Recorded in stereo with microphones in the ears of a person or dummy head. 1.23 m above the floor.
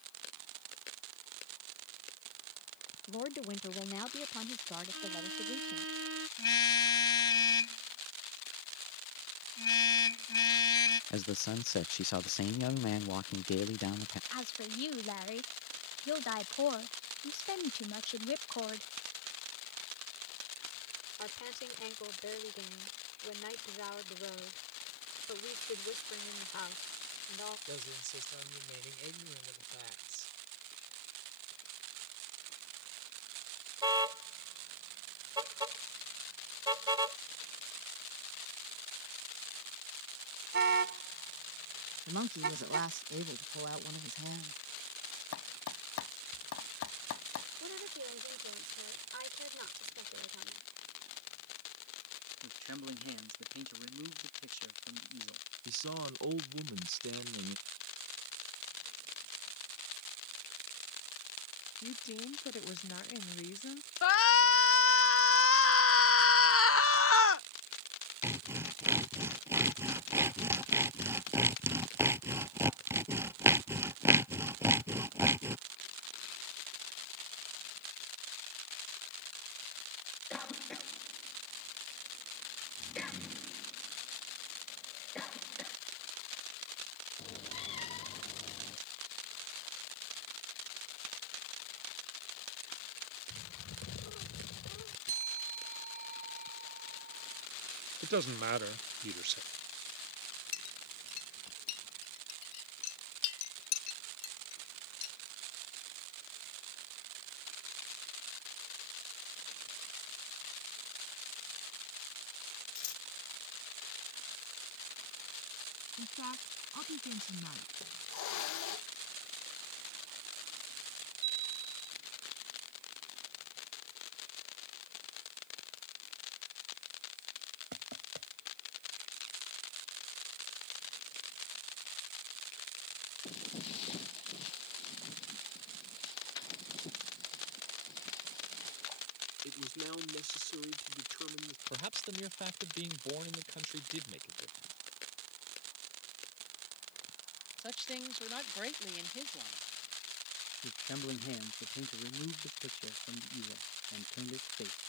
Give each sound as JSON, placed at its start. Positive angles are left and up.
{"t": 3.1, "sound": "a woman speaking", "side_deg": 55}
{"t": 4.9, "sound": "a violin", "side_deg": -70}
{"t": 6.4, "sound": "a car horn", "side_deg": 20}
{"t": 11.1, "sound": "a man speaking", "side_deg": 75}
{"t": 14.3, "sound": "a woman speaking", "side_deg": 85}
{"t": 21.2, "sound": "a woman speaking", "side_deg": 70}
{"t": 27.7, "sound": "a woman speaking", "side_deg": -60}
{"t": 33.8, "sound": "a car horn", "side_deg": -20}
{"t": 40.5, "sound": "a car horn", "side_deg": -55}
{"t": 42.1, "sound": "a woman speaking", "side_deg": -65}
{"t": 45.3, "sound": "tapping", "side_deg": 80}
{"t": 47.6, "sound": "a woman speaking", "side_deg": -70}
{"t": 52.4, "sound": "a man speaking", "side_deg": -80}
{"t": 55.6, "sound": "a man speaking", "side_deg": -80}
{"t": 61.8, "sound": "a woman speaking", "side_deg": 50}
{"t": 64.0, "sound": "a shout", "side_deg": 65}
{"t": 68.2, "sound": "sawing", "side_deg": -15}
{"t": 80.3, "sound": "a cough", "side_deg": 0}
{"t": 87.2, "sound": "a cat meowing", "side_deg": 35}
{"t": 93.3, "sound": "a bird", "side_deg": 85}
{"t": 95.1, "sound": "a bell", "side_deg": -45}
{"t": 98.0, "sound": "a man speaking", "side_deg": -55}
{"t": 100.5, "sound": "a clink", "side_deg": 80}
{"t": 112.8, "sound": "scissors", "side_deg": 45}
{"t": 116.0, "sound": "a woman speaking", "side_deg": -90}
{"t": 117.8, "sound": "a hiss", "side_deg": 75}
{"t": 121.2, "sound": "a chime", "side_deg": -70}
{"t": 127.7, "sound": "knocking", "side_deg": -60}
{"t": 133.2, "sound": "footsteps", "side_deg": 35}
{"t": 139.4, "sound": "a man speaking", "side_deg": -80}
{"t": 141.7, "sound": "a man speaking", "side_deg": -35}
{"t": 147.6, "sound": "a woman speaking", "side_deg": -5}
{"t": 150.6, "sound": "a man speaking", "side_deg": 60}